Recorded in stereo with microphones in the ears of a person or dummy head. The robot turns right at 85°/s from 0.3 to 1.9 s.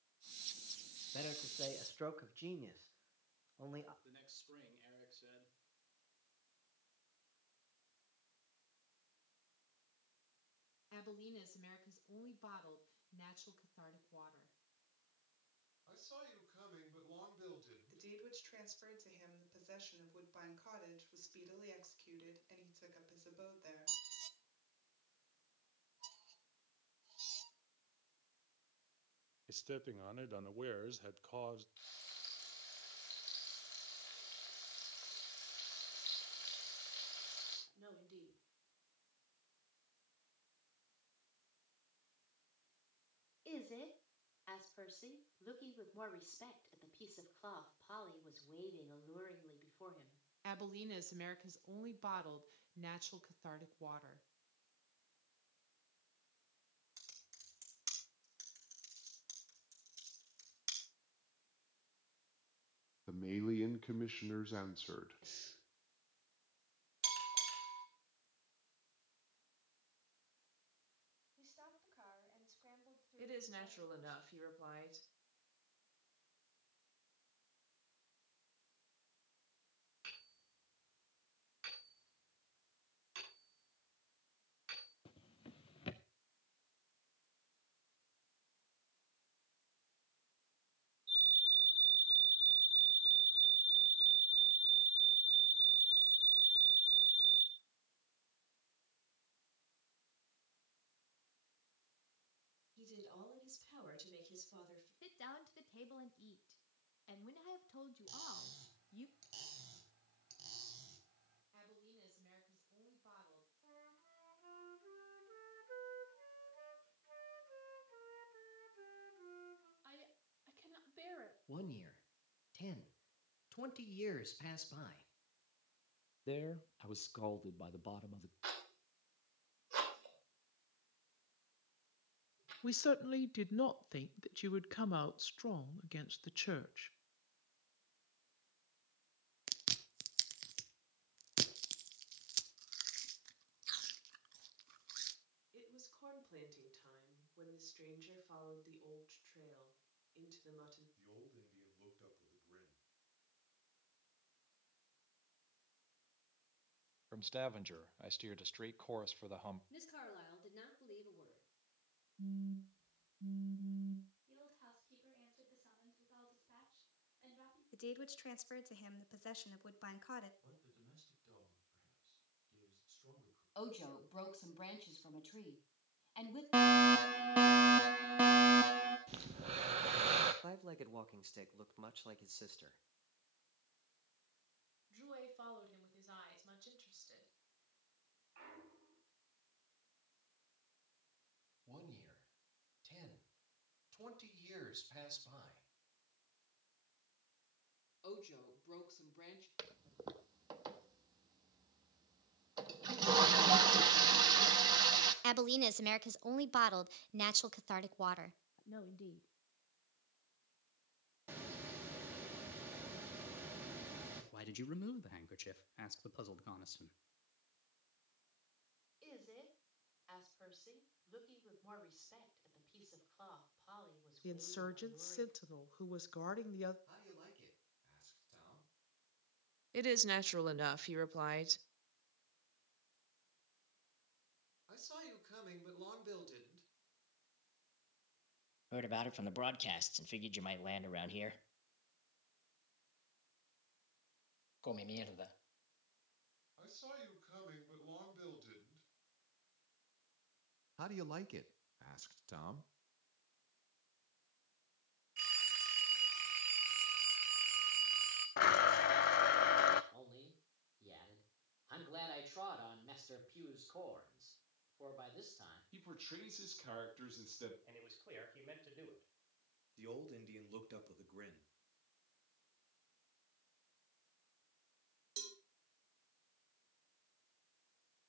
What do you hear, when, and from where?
1.1 s a man speaking: 45° left (ahead or behind), 1.5 m; by 3.9 s 15° right (ahead or behind), 1.5 m
4.0 s a man speaking: 65° right (ahead or behind), 4 m
10.9 s a woman speaking: 85° left, 2.0 m
15.9 s a man speaking: 70° right (ahead or behind), 9.5 m
17.9 s a woman speaking: 65° right (ahead or behind), 6.5 m
23.9 s a squeak: 40° right (ahead or behind), 0.6 m
29.5 s a man speaking: 40° right (ahead or behind), 0.7 m
31.8 s frying: 10° left (ahead or behind), 4.5 m
37.7 s a woman speaking: 80° right, 5.5 m
43.5 s a woman speaking: 10° left (ahead or behind), 4 m
50.4 s a woman speaking: 50° right (ahead or behind), 1.1 m
57.0 s typing on a keyboard: 15° right (ahead or behind), 2.5 m
63.1 s a man speaking: 5° left (ahead or behind), 0.8 m
65.2 s breathing: 65° right (ahead or behind), 4 m
67.0 s a bell: 60° right (ahead or behind), 2.5 m
71.4 s a woman speaking: 20° right (ahead or behind), 7 m
73.2 s a woman speaking: 55° right (ahead or behind), 2.5 m
80.0 s hammering: 75° right (ahead or behind), 9.5 m
85.0 s a drawer: 25° left (ahead or behind), 0.6 m
91.1 s a fire alarm: 25° right (ahead or behind), 8 m
102.8 s a woman speaking: 65° right (ahead or behind), 9.5 m
105.0 s a woman speaking: 65° left (ahead or behind), 1.3 m
108.1 s cutlery clinking: 60° right (ahead or behind), 4 m
111.5 s a woman speaking: 75° right (ahead or behind), 5.5 m
113.6 s a flute: 50° right (ahead or behind), 2.5 m
119.8 s a woman speaking: 10° right (ahead or behind), 4 m
121.5 s a man speaking: 45° left (ahead or behind), 1.6 m
126.3 s a man speaking: 30° left (ahead or behind), 0.7 m
128.4 s a zipper: 75° right (ahead or behind), 4 m
132.6 s a woman speaking: 65° left (ahead or behind), 0.6 m
139.5 s chewing: 50° right (ahead or behind), 0.8 m
145.5 s a woman speaking: 75° right (ahead or behind), 5 m
151.0 s a man speaking: 85° right, 6.5 m
157.1 s a man speaking: 10° right (ahead or behind), 0.8 m
159.7 s a woman speaking: 50° left (ahead or behind), 3.5 m
162.2 s a phone buzzing: 85° right, 3.5 m
164.3 s a woman speaking: 50° right (ahead or behind), 6.5 m
167.7 s a woman speaking: 85° left, 1.7 m
170.4 s a man speaking: 65° right (ahead or behind), 8.5 m
173.6 s a woman speaking: 30° left (ahead or behind), 3 m
176.5 s a fire alarm: 10° right (ahead or behind), 3 m
179.1 s breathing: 30° right (ahead or behind), 1.3 m
180.4 s a man speaking: 30° right (ahead or behind), 1.0 m
184.9 s a woman speaking: 65° right (ahead or behind), 6 m
188.3 s a clunk: 70° right (ahead or behind), 7.5 m
191.7 s a man speaking: 25° right (ahead or behind), 6 m
198.0 s a woman speaking: 60° left (ahead or behind), 3 m
199.6 s a toilet flushing: 25° right (ahead or behind), 1.2 m
205.2 s a woman speaking: 60° right (ahead or behind), 0.6 m
208.6 s a woman speaking: 55° left (ahead or behind), 0.6 m
211.3 s a hiss: 10° right (ahead or behind), 3 m
214.3 s a man speaking: 65° left (ahead or behind), 0.7 m
219.0 s a woman speaking: centre (ahead or behind), 6 m
224.2 s a woman speaking: 60° left (ahead or behind), 0.9 m
226.9 s a man speaking: 80° right, 6.5 m
229.7 s a woman speaking: 60° right (ahead or behind), 0.6 m
234.7 s a man speaking: 85° right, 4.5 m
238.7 s a man speaking: 40° left (ahead or behind), 1.0 m
244.6 s a man speaking: 60° left (ahead or behind), 1.5 m
246.6 s a man speaking: 65° right (ahead or behind), 6.5 m
250.8 s a man speaking: 65° right (ahead or behind), 0.5 m
255.2 s a phone ringing: 45° right (ahead or behind), 1.4 m
258.4 s a blender: 50° left (ahead or behind), 0.8 m
259.9 s a man speaking: 20° right (ahead or behind), 4.5 m
265.7 s a man speaking: 30° right (ahead or behind), 3.5 m
267.6 s a man speaking: 25° right (ahead or behind), 6 m
269.8 s a man speaking: 60° right (ahead or behind), 3 m
275.2 s a cowbell: 70° right (ahead or behind), 2.5 m